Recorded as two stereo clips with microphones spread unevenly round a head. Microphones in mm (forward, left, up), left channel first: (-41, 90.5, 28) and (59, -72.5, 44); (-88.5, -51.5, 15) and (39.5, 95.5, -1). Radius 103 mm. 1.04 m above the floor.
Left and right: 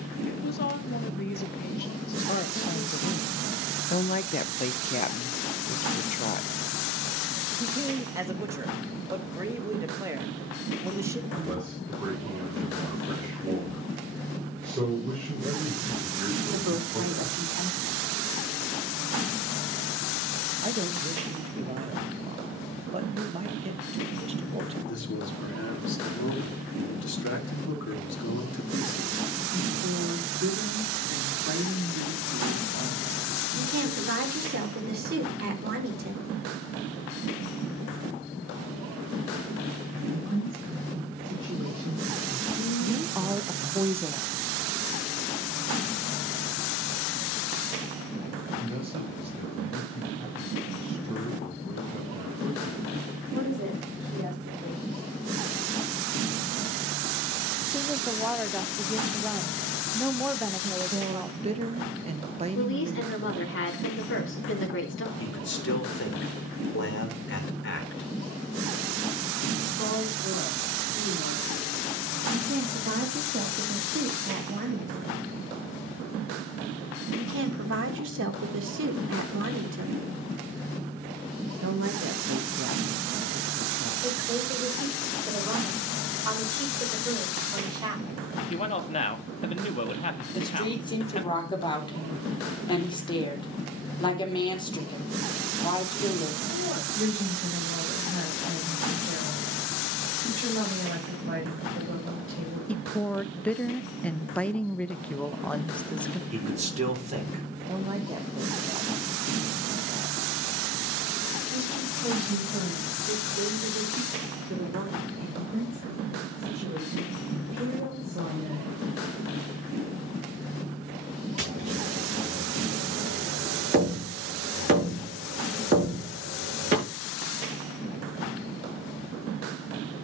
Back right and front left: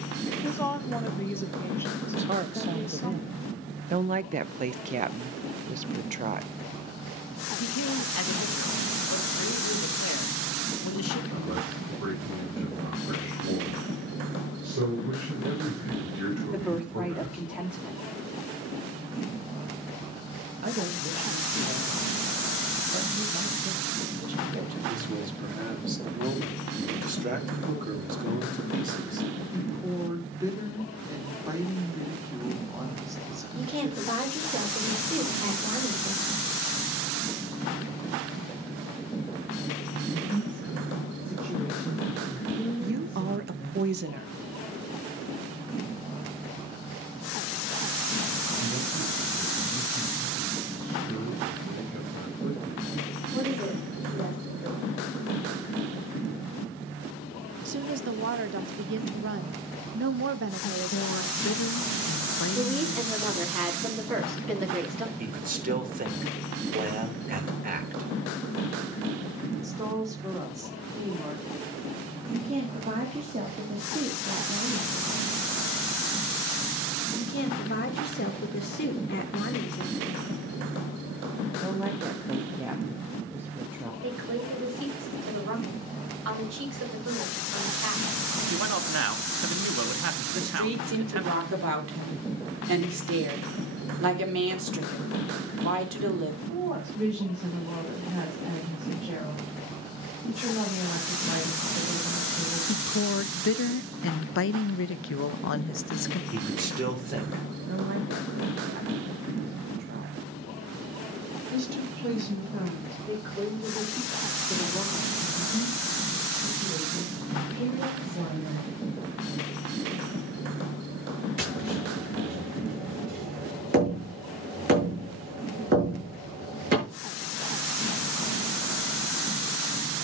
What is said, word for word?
He was on one of these occasions. All right, time for him. Don't like that place, Captain, whispered Trot. He came at a good time, but bravely declared, when the ship... Unless the brave man had been fresh water. So, wishing everything the birthright of contentment. I don't wish you to see that, but you might think it's important. This was perhaps the moment when the distracted hooker was going to pieces. Before bidding and biting you through arms. You can't provide yourself with your suit at Warmington. In these kinds of situations, you are a poisoner. No sense that the matron happens to be stirred or brings up my birthday. What is it she asked you for? Soon as the water doth begin to run, no more Beneteau is for bitter and biting. Louise and her mother had from the first been the great star. He could still think, plan, and act. Stars for us, eh, Margaret? You can't provide yourself with a suit at Warmington. You can't provide yourself with a suit at Warmington. Don't like that place, Captain, whispered Trot. It closer the seats to the rumble, on the cheeks of the birds, on the chaff. If he went off now, heaven knew what would happen to the, the town. The street seemed to rock about him, and he stared, like a man stricken, white to the lips. What visions in the world have Agnes and Gerald? You turned on the electric light and pulled over the table. He poured bitter and biting ridicule on his discomfort. He could still think. Don't like that place, Captain, whispered Trot. This took place in France. It closer the seats to the rumble. In these kinds of situations, Imperial Farmland.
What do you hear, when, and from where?
0.3 s a woman speaking: 150° left, 1.4 m
2.1 s a man speaking: 95° left, 1.1 m
3.9 s a woman speaking: 85° left, 0.5 m
7.6 s a man speaking: 135° right, 1.3 m
11.3 s a man speaking: 15° left, 4.5 m
16.5 s a woman speaking: 35° right, 2.5 m
20.6 s a man speaking: straight ahead, 1.5 m
24.9 s a man speaking: 100° left, 3 m
29.5 s a woman speaking: 25° right, 3 m
33.5 s a woman speaking: 15° right, 3.5 m
39.9 s a woman speaking: 35° right, 4 m
42.8 s a woman speaking: 20° left, 0.9 m
48.6 s a man speaking: 5° left, 4.5 m
53.3 s a woman speaking: 5° right, 7.5 m
57.6 s a woman speaking: 30° left, 0.8 m
60.6 s a woman speaking: 120° right, 0.9 m
62.5 s a woman speaking: 105° left, 2.5 m
65.2 s a man speaking: 95° left, 3 m
69.6 s a woman speaking: 25° right, 3 m
72.3 s a woman speaking: 10° right, 2 m
77.2 s a woman speaking: 80° right, 1.6 m
81.6 s a woman speaking: 30° right, 1.2 m
84.0 s a woman speaking: 10° left, 4 m
88.4 s a man speaking: 65° left, 1.6 m
90.3 s a woman speaking: 55° left, 3 m
96.5 s a woman speaking: 15° right, 6.5 m
102.7 s a woman speaking: 155° right, 0.5 m
106.3 s a man speaking: straight ahead, 4 m
107.7 s a woman speaking: 10° left, 1.4 m
111.5 s a woman speaking: 5° left, 7.5 m
113.0 s a woman speaking: 25° right, 3.5 m
115.2 s a woman speaking: straight ahead, 4 m
121.4 s tapping: 5° right, 7.5 m